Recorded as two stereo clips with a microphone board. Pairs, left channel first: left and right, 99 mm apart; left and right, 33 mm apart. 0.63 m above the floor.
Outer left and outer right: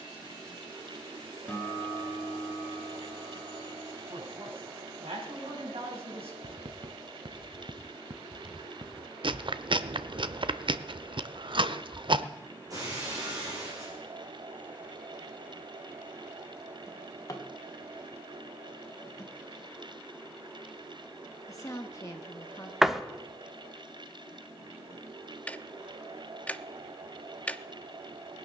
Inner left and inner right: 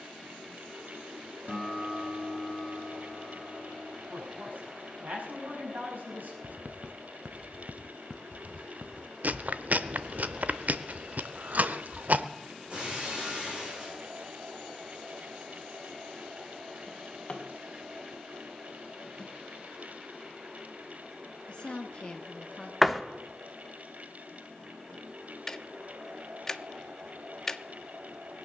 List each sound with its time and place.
1.5 s a guitar: 15° left (ahead or behind), 4 m
4.1 s a man speaking: 75° right (ahead or behind), 7 m
6.4 s writing: 60° right (ahead or behind), 0.9 m
9.2 s chewing: 60° right (ahead or behind), 0.7 m
12.7 s breaking glass: 35° right (ahead or behind), 6.5 m
16.9 s a drawer: 35° left (ahead or behind), 2.5 m
21.5 s a woman speaking: 35° left (ahead or behind), 1.2 m
22.8 s a door slam: 5° right (ahead or behind), 0.8 m
25.5 s ticking: 15° left (ahead or behind), 0.6 m